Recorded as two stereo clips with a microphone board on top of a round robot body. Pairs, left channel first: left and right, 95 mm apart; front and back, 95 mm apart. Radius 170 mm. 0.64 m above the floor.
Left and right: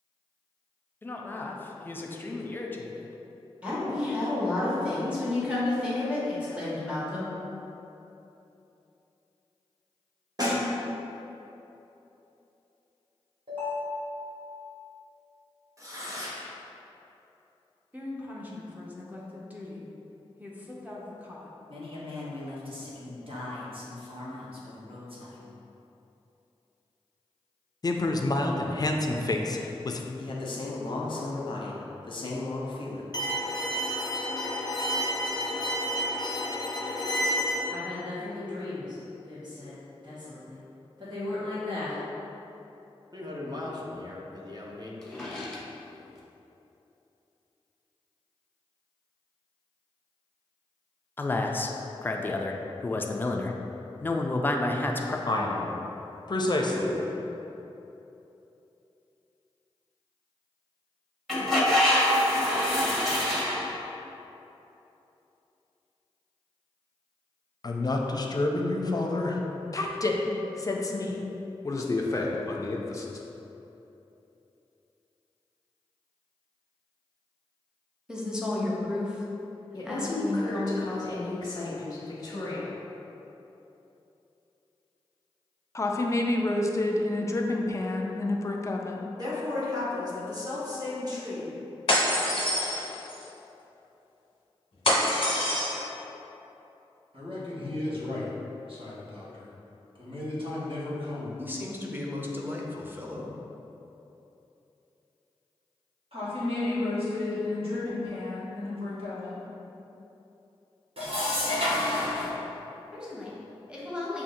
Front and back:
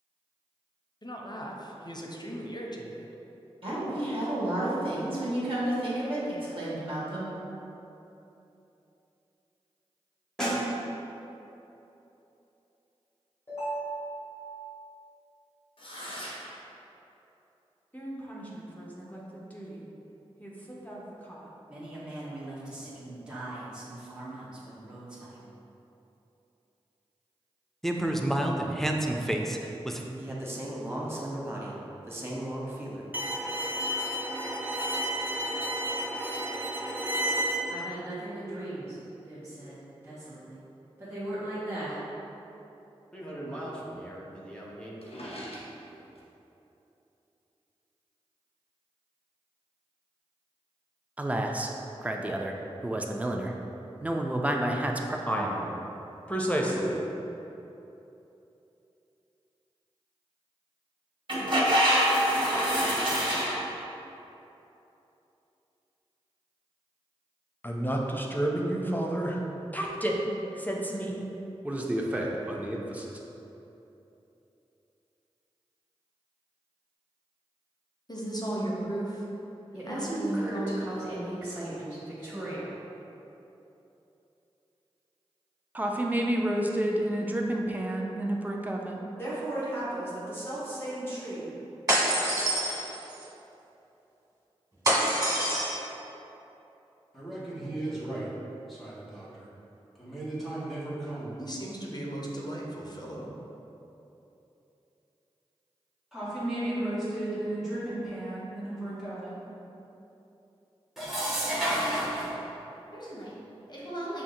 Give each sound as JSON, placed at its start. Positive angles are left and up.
{"t": 1.0, "sound": "a woman speaking", "azimuth_deg": 25, "distance_m": 0.7}
{"t": 3.6, "sound": "a woman speaking", "azimuth_deg": -165, "distance_m": 1.7}
{"t": 10.4, "sound": "a snare drum", "azimuth_deg": -80, "distance_m": 1.2}
{"t": 13.5, "sound": "a ringtone", "azimuth_deg": -60, "distance_m": 1.9}
{"t": 15.8, "sound": "tearing paper", "azimuth_deg": -35, "distance_m": 0.8}
{"t": 17.9, "sound": "a woman speaking", "azimuth_deg": -45, "distance_m": 1.0}
{"t": 21.7, "sound": "a man speaking", "azimuth_deg": -100, "distance_m": 1.4}
{"t": 27.8, "sound": "a man speaking", "azimuth_deg": 85, "distance_m": 0.6}
{"t": 30.2, "sound": "a man speaking", "azimuth_deg": 115, "distance_m": 1.1}
{"t": 33.1, "sound": "a violin", "azimuth_deg": 115, "distance_m": 0.7}
{"t": 37.7, "sound": "a woman speaking", "azimuth_deg": -120, "distance_m": 1.4}
{"t": 43.1, "sound": "a man speaking", "azimuth_deg": -75, "distance_m": 1.0}
{"t": 45.0, "sound": "a drawer", "azimuth_deg": 0, "distance_m": 0.8}
{"t": 51.2, "sound": "a man speaking", "azimuth_deg": 125, "distance_m": 0.5}
{"t": 55.3, "sound": "a man speaking", "azimuth_deg": 75, "distance_m": 0.6}
{"t": 61.3, "sound": "a bird", "azimuth_deg": 180, "distance_m": 1.8}
{"t": 67.6, "sound": "a man speaking", "azimuth_deg": 65, "distance_m": 0.7}
{"t": 69.7, "sound": "a woman speaking", "azimuth_deg": 65, "distance_m": 0.7}
{"t": 71.6, "sound": "a man speaking", "azimuth_deg": 115, "distance_m": 0.6}
{"t": 78.1, "sound": "a woman speaking", "azimuth_deg": -10, "distance_m": 1.0}
{"t": 79.7, "sound": "a woman speaking", "azimuth_deg": 125, "distance_m": 1.3}
{"t": 85.8, "sound": "a woman speaking", "azimuth_deg": 120, "distance_m": 0.6}
{"t": 89.2, "sound": "a woman speaking", "azimuth_deg": -60, "distance_m": 1.6}
{"t": 91.9, "sound": "breaking glass", "azimuth_deg": 120, "distance_m": 1.3}
{"t": 97.1, "sound": "a man speaking", "azimuth_deg": -90, "distance_m": 1.6}
{"t": 101.4, "sound": "a man speaking", "azimuth_deg": -25, "distance_m": 0.9}
{"t": 106.1, "sound": "a woman speaking", "azimuth_deg": -95, "distance_m": 1.8}
{"t": 111.0, "sound": "dishes clattering", "azimuth_deg": -95, "distance_m": 0.9}
{"t": 112.9, "sound": "a woman speaking", "azimuth_deg": -15, "distance_m": 1.1}